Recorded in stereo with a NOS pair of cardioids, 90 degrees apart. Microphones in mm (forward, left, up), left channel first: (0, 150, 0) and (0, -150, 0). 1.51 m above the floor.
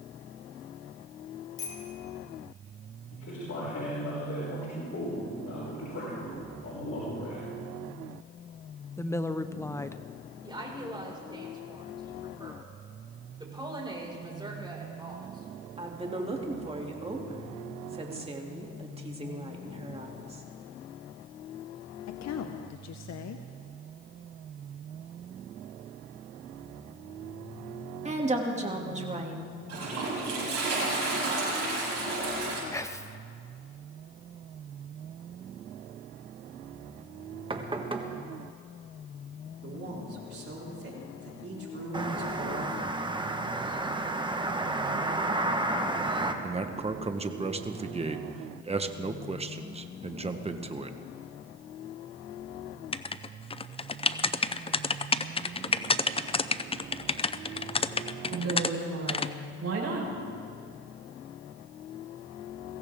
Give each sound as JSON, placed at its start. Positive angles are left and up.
{"t": 1.6, "sound": "a bicycle bell", "azimuth_deg": 45, "distance_m": 4.5}
{"t": 3.1, "sound": "a man speaking", "azimuth_deg": 55, "distance_m": 6.0}
{"t": 9.0, "sound": "a woman speaking", "azimuth_deg": 10, "distance_m": 0.8}
{"t": 10.4, "sound": "a woman speaking", "azimuth_deg": -15, "distance_m": 5.0}
{"t": 15.8, "sound": "a woman speaking", "azimuth_deg": -20, "distance_m": 3.0}
{"t": 22.1, "sound": "a woman speaking", "azimuth_deg": 65, "distance_m": 0.9}
{"t": 28.1, "sound": "a woman speaking", "azimuth_deg": -25, "distance_m": 2.5}
{"t": 29.7, "sound": "a toilet flushing", "azimuth_deg": -55, "distance_m": 8.0}
{"t": 32.7, "sound": "whispering", "azimuth_deg": 10, "distance_m": 1.1}
{"t": 37.5, "sound": "knocking", "azimuth_deg": -15, "distance_m": 1.4}
{"t": 39.6, "sound": "a man speaking", "azimuth_deg": -50, "distance_m": 4.5}
{"t": 41.9, "sound": "a bird", "azimuth_deg": -15, "distance_m": 1.3}
{"t": 46.4, "sound": "a man speaking", "azimuth_deg": -20, "distance_m": 1.2}
{"t": 52.9, "sound": "writing", "azimuth_deg": 20, "distance_m": 0.5}
{"t": 58.3, "sound": "a woman speaking", "azimuth_deg": -55, "distance_m": 7.5}